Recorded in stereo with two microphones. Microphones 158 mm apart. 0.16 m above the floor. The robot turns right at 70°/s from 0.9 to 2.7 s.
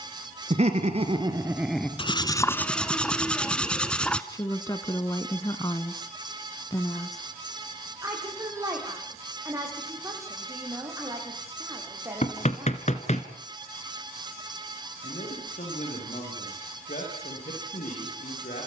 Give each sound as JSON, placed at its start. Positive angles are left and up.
{"t": 0.5, "sound": "laughter", "azimuth_deg": -60, "distance_m": 1.9}
{"t": 2.0, "sound": "cutlery clinking", "azimuth_deg": 120, "distance_m": 0.9}
{"t": 4.3, "sound": "a woman speaking", "side_deg": 25, "distance_m": 1.2}
{"t": 8.0, "sound": "a woman speaking", "side_deg": -20, "distance_m": 6.5}
{"t": 12.2, "sound": "knocking", "side_deg": 50, "distance_m": 1.7}
{"t": 15.0, "sound": "a man speaking", "side_deg": 65, "distance_m": 9.5}